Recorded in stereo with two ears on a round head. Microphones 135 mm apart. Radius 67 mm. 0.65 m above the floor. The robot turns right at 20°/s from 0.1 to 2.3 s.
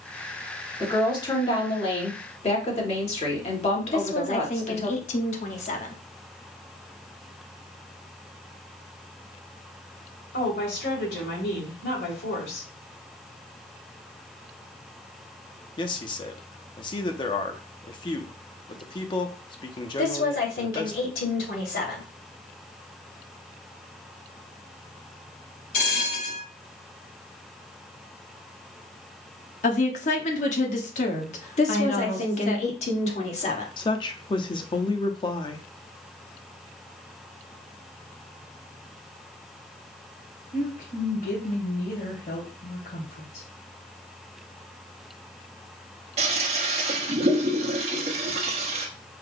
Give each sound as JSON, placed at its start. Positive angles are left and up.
{"t": 0.8, "sound": "a woman speaking", "side_deg": 20, "distance_m": 1.7}
{"t": 3.9, "sound": "a woman speaking", "side_deg": 45, "distance_m": 1.1}
{"t": 10.3, "sound": "a woman speaking", "side_deg": 75, "distance_m": 3.0}
{"t": 15.8, "sound": "a man speaking", "side_deg": 30, "distance_m": 0.8}
{"t": 20.0, "sound": "a woman speaking", "side_deg": 75, "distance_m": 3.0}
{"t": 25.7, "sound": "a bell", "side_deg": 65, "distance_m": 2.5}
{"t": 29.6, "sound": "a woman speaking", "side_deg": 50, "distance_m": 1.2}
{"t": 31.6, "sound": "a woman speaking", "side_deg": 45, "distance_m": 1.5}
{"t": 33.8, "sound": "a woman speaking", "side_deg": 30, "distance_m": 0.7}
{"t": 40.5, "sound": "a woman speaking", "side_deg": 60, "distance_m": 2.5}
{"t": 46.2, "sound": "a toilet flushing", "side_deg": -45, "distance_m": 1.2}